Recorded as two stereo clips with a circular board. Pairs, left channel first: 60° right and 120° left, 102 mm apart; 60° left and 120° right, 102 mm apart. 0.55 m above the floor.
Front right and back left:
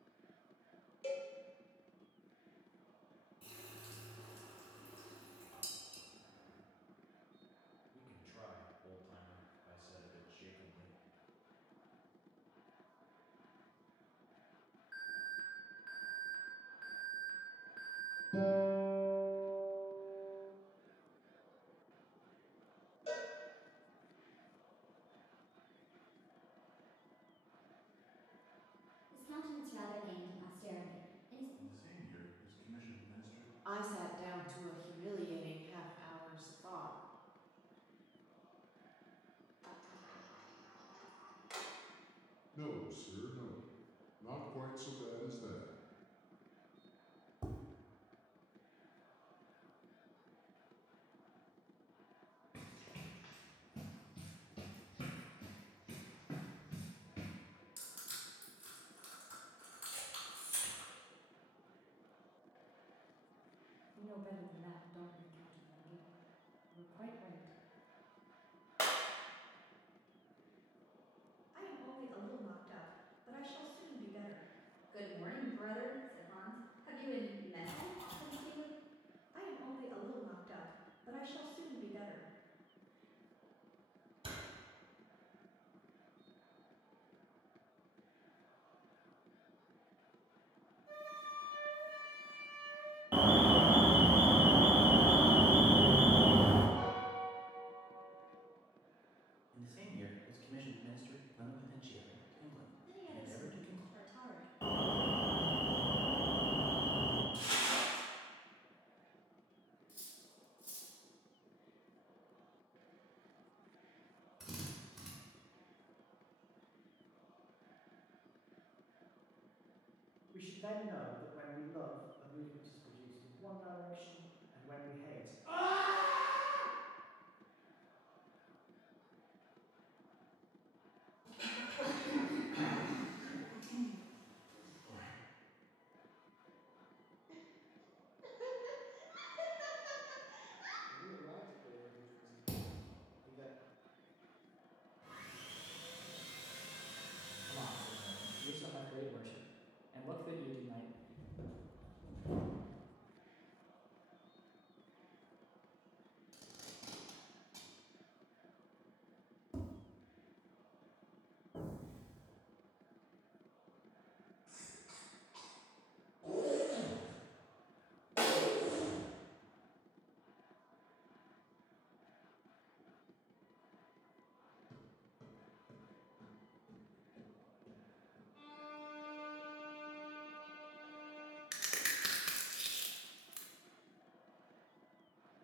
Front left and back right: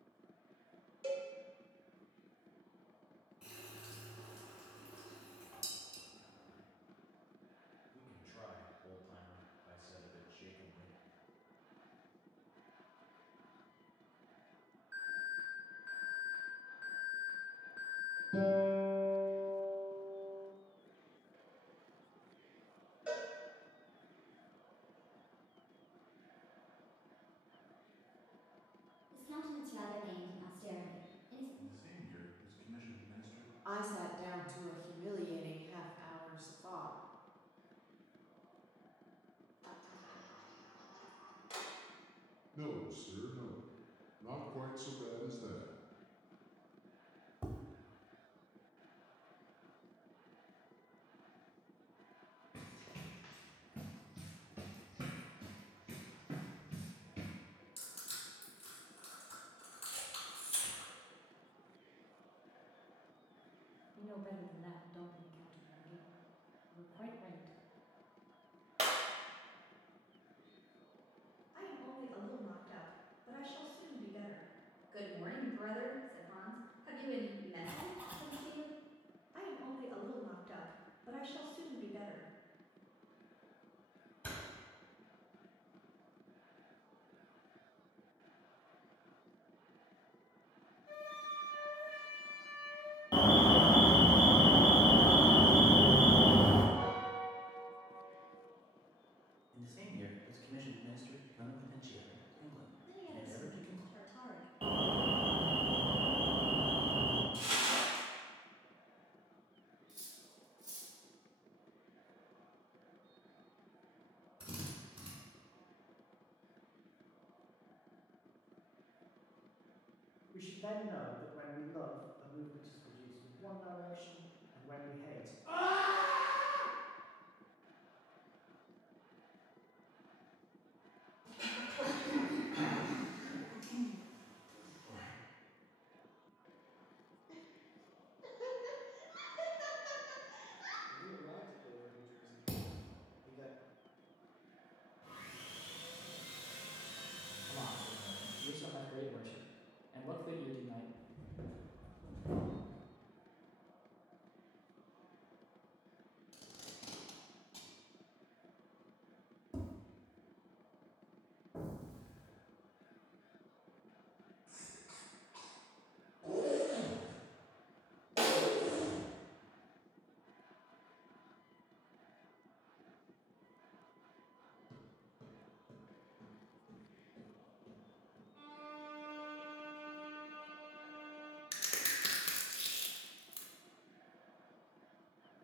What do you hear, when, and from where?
1.0 s a cowbell: 85° right, 0.7 m
3.4 s a running tap: 40° right, 1.3 m
5.6 s dishes clattering: 175° right, 0.6 m
7.9 s a man speaking: 75° left, 0.9 m
14.9 s an alarm: 150° right, 0.9 m
18.3 s a guitar: 95° right, 1.8 m
23.1 s a cowbell: 40° right, 1.1 m
29.1 s a woman speaking: 110° right, 1.7 m
31.6 s a man speaking: 100° right, 1.6 m
33.6 s a woman speaking: 170° right, 0.8 m
39.6 s a sliding door: 35° left, 1.0 m
42.5 s a man speaking: 95° right, 0.7 m
47.4 s tapping: 165° left, 0.8 m
52.5 s running footsteps: 10° left, 1.9 m; by 57.3 s 125° right, 2.5 m
57.8 s crushing: 45° left, 1.8 m
59.9 s a camera shutter: 50° left, 1.9 m
64.0 s a woman speaking: 120° left, 0.7 m
68.8 s breaking glass: 125° right, 0.7 m
71.5 s a woman speaking: 35° left, 1.8 m
74.9 s a woman speaking: 100° right, 1.8 m
77.6 s a zipper: 45° right, 0.7 m
79.3 s a woman speaking: 175° left, 0.8 m
84.2 s a door slam: 130° left, 0.9 m
90.9 s a flute: 85° left, 1.1 m
93.1 s an alarm: 60° left, 0.6 m
96.8 s a piano: 35° left, 1.7 m
99.5 s a man speaking: 165° right, 1.1 m
102.9 s a woman speaking: 50° left, 0.9 m
104.6 s an alarm: 120° right, 0.5 m
107.3 s crumpling: 95° right, 1.2 m
109.9 s cutlery clinking: 170° right, 1.0 m
114.4 s a drill: 150° right, 1.0 m
120.3 s a man speaking: 60° left, 1.2 m
125.5 s a scream: 25° left, 2.0 m
131.2 s throat clearing: 75° right, 1.3 m
137.3 s laughter: 65° left, 1.2 m
140.9 s a man speaking: 60° left, 1.6 m
142.5 s a thud: 25° right, 0.9 m
145.0 s sawing: 35° left, 1.0 m
147.5 s a man speaking: 85° left, 0.8 m
151.0 s breathing: 55° right, 1.1 m
156.3 s tape being pulled: 65° left, 0.6 m
159.5 s tapping: 145° right, 1.0 m
161.5 s an explosion: 25° right, 0.9 m
164.5 s a cough: 15° left, 0.8 m
166.2 s a zipper: 85° right, 1.6 m
168.2 s a snare drum: 130° right, 0.7 m
174.7 s footsteps: 160° right, 1.6 m; by 178.2 s 125° right, 3 m
178.3 s a violin: 130° right, 0.7 m
181.5 s a crack: 35° left, 0.5 m